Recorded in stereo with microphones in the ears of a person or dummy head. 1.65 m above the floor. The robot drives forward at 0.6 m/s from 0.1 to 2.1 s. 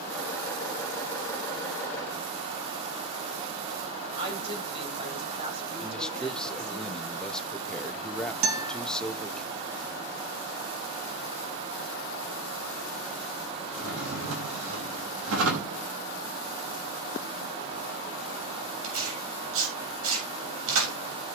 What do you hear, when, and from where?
4.2 s a woman speaking: 30° right (ahead or behind), 5.5 m
5.8 s a man speaking: 5° left (ahead or behind), 1.1 m
8.4 s a guitar: 85° right, 3 m
13.7 s a drawer: 80° right, 5.5 m
18.8 s tearing paper: 80° right, 10 m